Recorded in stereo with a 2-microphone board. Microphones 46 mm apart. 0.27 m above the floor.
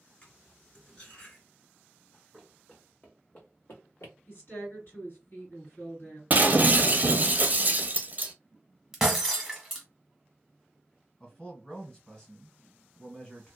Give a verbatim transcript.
He staggered to his feet and fell down. A full-grown specimen will measure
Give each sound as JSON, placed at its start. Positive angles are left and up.
{"t": 0.2, "sound": "cutlery clinking", "side_deg": 30, "distance_m": 1.1}
{"t": 2.3, "sound": "running footsteps", "side_deg": 0, "distance_m": 1.1}
{"t": 4.3, "sound": "a woman speaking", "side_deg": 50, "distance_m": 2.0}
{"t": 6.3, "sound": "breaking glass", "side_deg": -40, "distance_m": 0.5}
{"t": 8.9, "sound": "breaking glass", "side_deg": -5, "distance_m": 1.0}
{"t": 11.2, "sound": "a man speaking", "side_deg": 25, "distance_m": 1.7}